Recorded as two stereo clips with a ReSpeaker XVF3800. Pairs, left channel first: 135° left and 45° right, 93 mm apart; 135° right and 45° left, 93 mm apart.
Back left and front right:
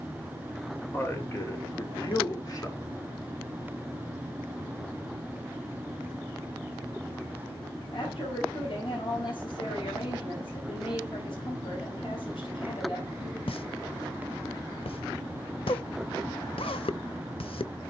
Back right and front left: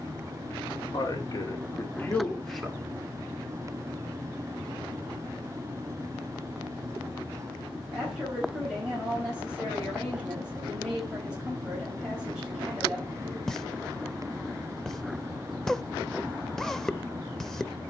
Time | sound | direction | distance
0.9 | a man speaking | 165° right | 2.5 m
7.9 | a woman speaking | 125° left | 3 m
13.5 | a pop | 140° left | 0.6 m